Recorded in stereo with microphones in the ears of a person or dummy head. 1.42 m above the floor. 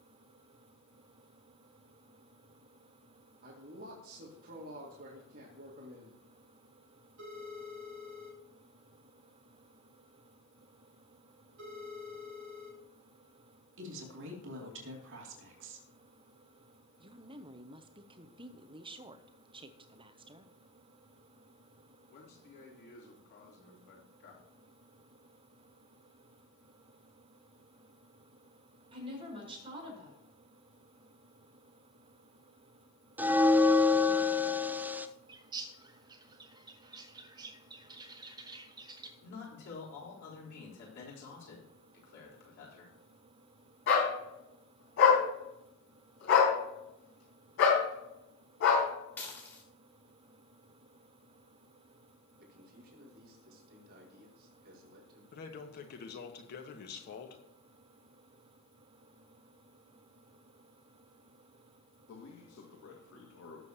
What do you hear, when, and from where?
3.4 s a man speaking: 50° right (ahead or behind), 2 m
7.2 s a phone ringing: 70° right (ahead or behind), 5.5 m
13.8 s a woman speaking: 70° right (ahead or behind), 3 m
17.0 s a woman speaking: 25° right (ahead or behind), 0.6 m
22.1 s a man speaking: 55° left (ahead or behind), 3.5 m
28.9 s a woman speaking: 30° right (ahead or behind), 4.5 m
33.2 s a bell: 10° right (ahead or behind), 0.6 m
35.3 s a bird: 25° right (ahead or behind), 0.9 m
39.2 s a man speaking: 65° left (ahead or behind), 4 m
43.9 s a dog barking: 70° left (ahead or behind), 4 m
49.2 s dishes clattering: 10° left (ahead or behind), 3 m
52.4 s a man speaking: 55° right (ahead or behind), 4.5 m
55.3 s a man speaking: 55° left (ahead or behind), 1.7 m
62.1 s a man speaking: 80° left, 2 m